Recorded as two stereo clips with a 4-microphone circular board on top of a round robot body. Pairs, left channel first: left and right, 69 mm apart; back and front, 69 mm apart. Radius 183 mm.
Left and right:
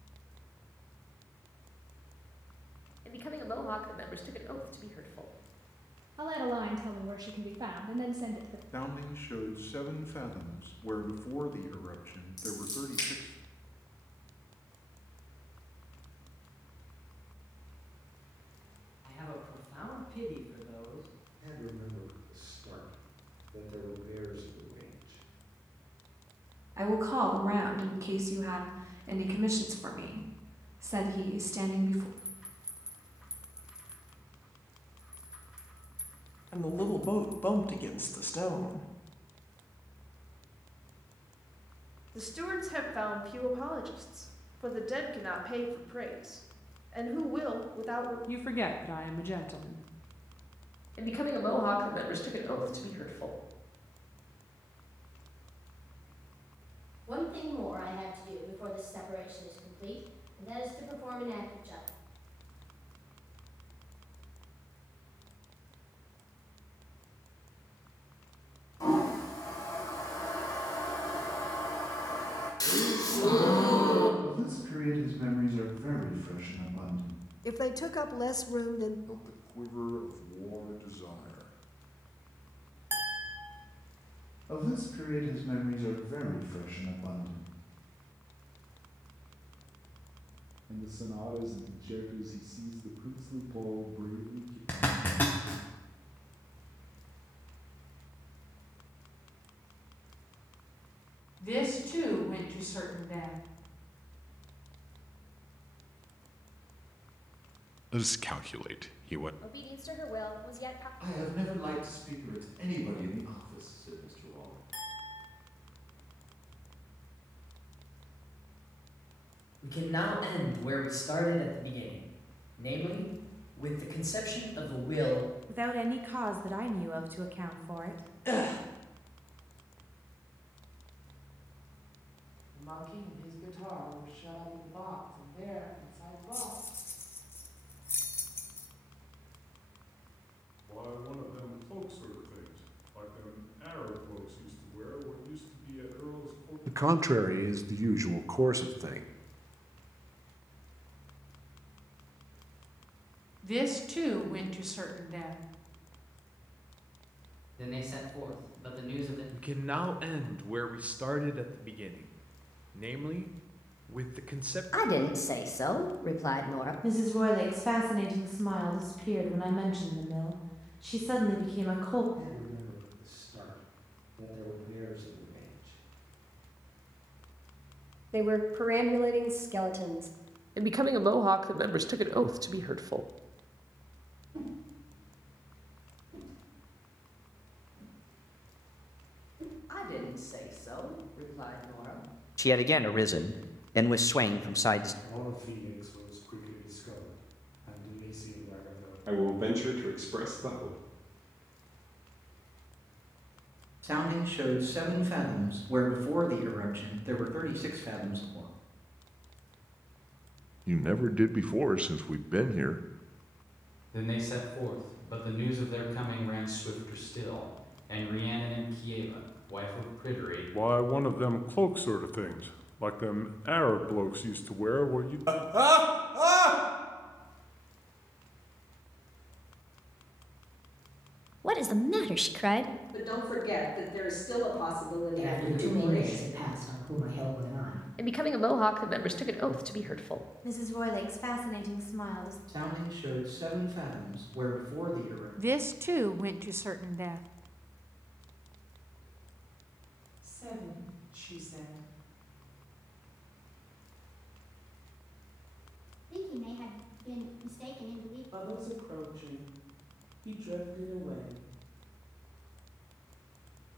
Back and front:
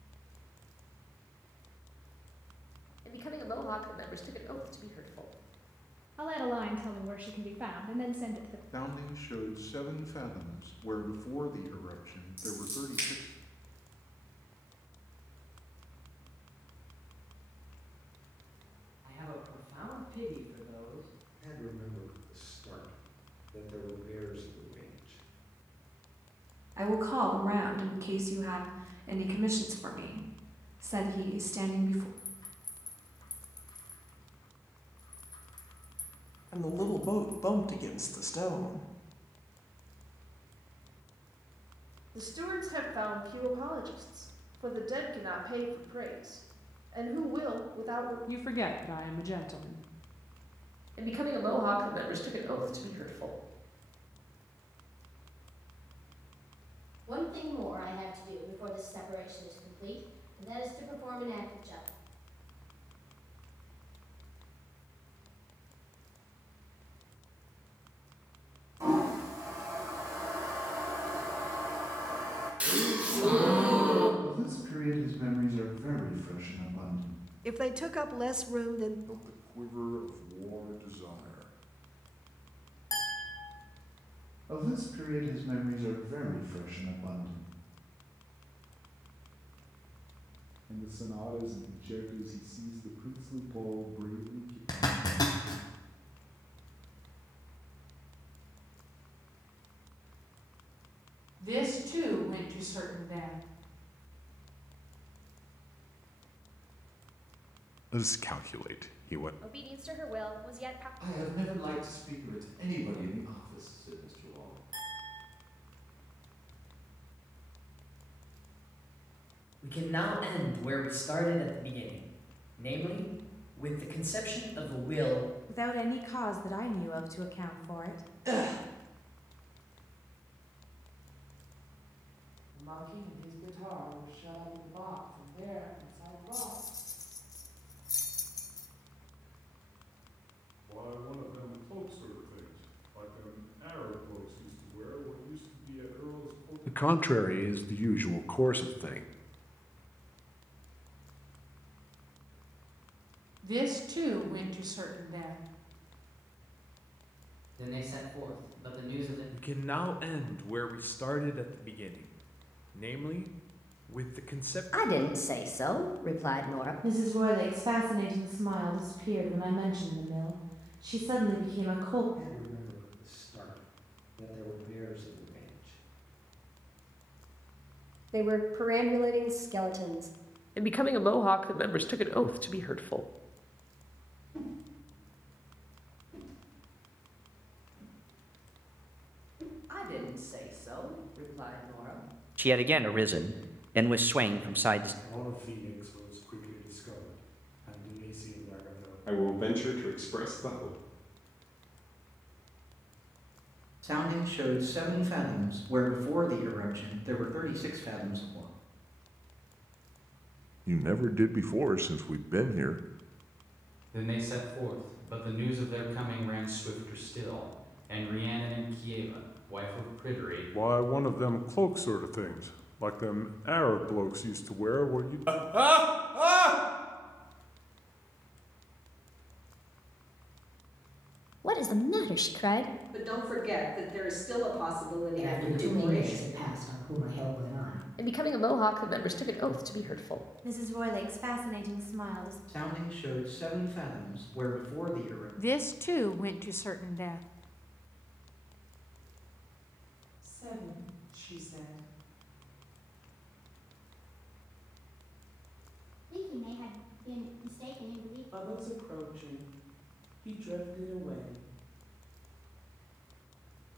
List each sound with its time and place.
3.0 s a woman speaking: 150° left, 1.5 m
6.2 s a woman speaking: 65° right, 0.9 m
8.7 s a man speaking: 145° left, 1.2 m
12.4 s scissors: 60° left, 2 m
19.0 s a man speaking: straight ahead, 5 m
21.4 s a man speaking: 100° right, 3.5 m
26.8 s a woman speaking: 45° right, 1.7 m
32.2 s a rattle: 170° right, 0.9 m
36.5 s a woman speaking: 145° left, 1.4 m
42.1 s a woman speaking: 5° right, 1.5 m
48.3 s a woman speaking: 145° left, 0.7 m
51.0 s a woman speaking: 40° left, 1.9 m
57.1 s a woman speaking: 25° right, 4 m
61.9 s a ringtone: 60° right, 0.5 m
68.8 s a toilet flushing: 45° left, 1.7 m
72.6 s a gasp: 70° left, 1.3 m
74.2 s a man speaking: 40° right, 5 m
77.5 s a woman speaking: 75° left, 0.7 m
79.1 s a man speaking: 50° left, 1.5 m
82.9 s a clink: 150° right, 1.4 m
84.5 s a man speaking: 35° left, 1.7 m
90.7 s a man speaking: 60° right, 1.1 m
94.7 s a zipper: 155° left, 0.7 m
101.4 s a woman speaking: 20° left, 4 m
107.9 s a man speaking: straight behind, 0.5 m
109.4 s a woman speaking: 75° left, 1.3 m
111.0 s a man speaking: 25° right, 4 m
114.7 s a clink: 5° left, 2.5 m
119.6 s a man speaking: 125° left, 2.5 m
125.5 s a woman speaking: 145° right, 1.1 m
128.2 s a gasp: 35° left, 1.5 m
132.6 s a woman speaking: 10° left, 3.5 m
136.3 s keys jangling: 150° left, 0.6 m
140.7 s a man speaking: straight ahead, 3.5 m
146.7 s a man speaking: 120° right, 0.8 m
153.4 s a woman speaking: 5° right, 1.5 m
157.6 s a man speaking: 10° right, 3.5 m
159.3 s a man speaking: 145° right, 0.9 m
164.7 s a woman speaking: 130° left, 1.0 m
166.8 s a woman speaking: straight ahead, 1.2 m
172.2 s a man speaking: 100° right, 2.5 m
178.1 s a woman speaking: 35° right, 1.2 m
180.6 s a woman speaking: 115° right, 0.6 m
184.3 s a whoosh: 80° right, 3 m
189.7 s a woman speaking: 50° left, 2 m
192.4 s a man speaking: 60° left, 0.6 m
195.0 s a man speaking: 125° left, 2.5 m
199.1 s a man speaking: 120° right, 1.3 m
203.8 s a man speaking: 40° right, 2 m
210.7 s a man speaking: 25° right, 0.7 m
213.9 s a man speaking: 55° left, 3 m
220.5 s a man speaking: 150° left, 0.7 m
225.3 s a scream: 60° right, 1.7 m
231.4 s a woman speaking: 175° right, 0.7 m
232.9 s a woman speaking: 80° left, 2.5 m
235.2 s a man speaking: 35° right, 2.5 m
238.0 s a woman speaking: 165° left, 0.9 m
240.4 s a woman speaking: 50° left, 1.4 m
242.5 s a man speaking: 105° right, 3 m
245.4 s a woman speaking: 135° right, 0.6 m
250.2 s a woman speaking: 20° right, 4.5 m
256.1 s a woman speaking: 5° right, 4 m
258.3 s a woman speaking: 70° right, 1.8 m